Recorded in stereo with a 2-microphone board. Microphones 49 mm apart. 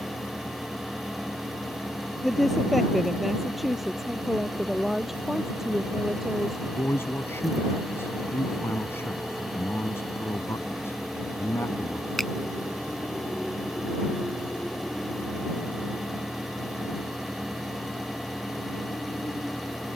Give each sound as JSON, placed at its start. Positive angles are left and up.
{"t": 2.2, "sound": "a woman speaking", "side_deg": 5}
{"t": 6.7, "sound": "a man speaking", "side_deg": 60}
{"t": 12.2, "sound": "a finger snap", "side_deg": 5}